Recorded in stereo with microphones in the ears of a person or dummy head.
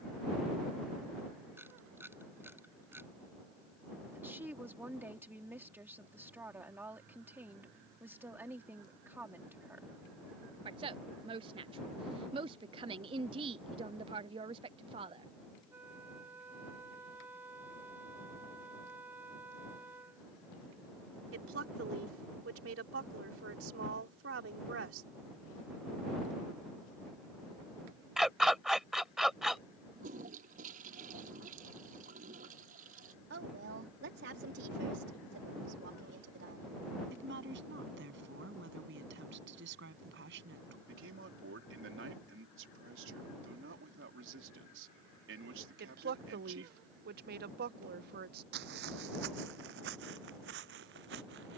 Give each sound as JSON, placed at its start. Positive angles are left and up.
{"t": 1.6, "sound": "a camera shutter", "side_deg": -20}
{"t": 4.1, "sound": "a woman speaking", "side_deg": -20}
{"t": 10.7, "sound": "a woman speaking", "side_deg": -30}
{"t": 15.7, "sound": "a flute", "side_deg": -10}
{"t": 21.3, "sound": "a woman speaking", "side_deg": -80}
{"t": 28.2, "sound": "a dog barking", "side_deg": -10}
{"t": 29.9, "sound": "a toilet flushing", "side_deg": -45}
{"t": 33.3, "sound": "a woman speaking", "side_deg": -75}
{"t": 37.1, "sound": "a woman speaking", "side_deg": -70}
{"t": 40.9, "sound": "a man speaking", "side_deg": -80}
{"t": 45.8, "sound": "a woman speaking", "side_deg": -60}
{"t": 48.5, "sound": "footsteps", "side_deg": -70}